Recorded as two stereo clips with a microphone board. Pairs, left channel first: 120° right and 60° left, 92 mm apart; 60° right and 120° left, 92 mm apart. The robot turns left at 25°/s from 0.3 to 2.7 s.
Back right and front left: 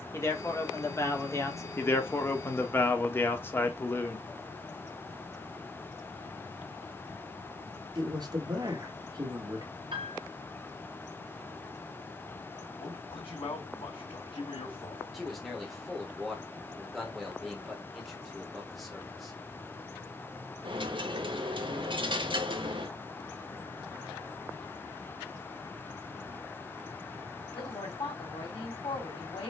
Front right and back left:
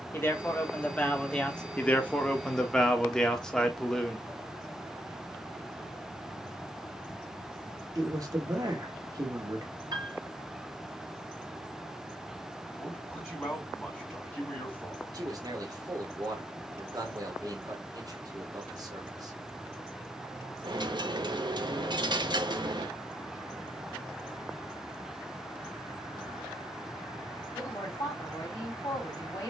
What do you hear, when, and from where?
0.1 s a man speaking: 100° right, 1.2 m; by 1.7 s 135° right, 1.2 m
1.8 s a man speaking: 110° right, 0.8 m; by 4.3 s 135° right, 0.8 m
8.0 s a man speaking: 85° left, 1.6 m
9.9 s a piano: 85° left, 1.5 m
12.7 s a man speaking: 140° right, 3 m
15.1 s a man speaking: 150° left, 1.6 m
20.6 s a dropped coin: 85° left, 0.8 m
27.6 s a woman speaking: 115° right, 3 m